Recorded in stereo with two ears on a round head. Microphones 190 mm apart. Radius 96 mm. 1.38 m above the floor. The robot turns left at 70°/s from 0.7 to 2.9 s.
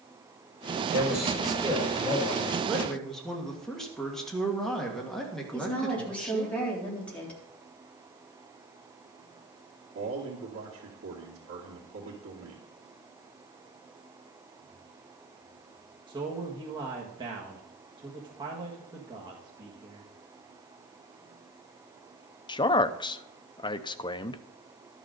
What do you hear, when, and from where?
0.9 s a man speaking: 95° right, 4 m; by 2.6 s 150° left, 4 m
2.7 s a man speaking: 15° right (ahead or behind), 1.7 m; by 6.5 s 5° left (ahead or behind), 1.7 m
5.5 s a woman speaking: 5° left (ahead or behind), 3.5 m
9.9 s a man speaking: 70° right (ahead or behind), 2 m
16.1 s a man speaking: 20° right (ahead or behind), 1.5 m
22.5 s a man speaking: 20° left (ahead or behind), 0.6 m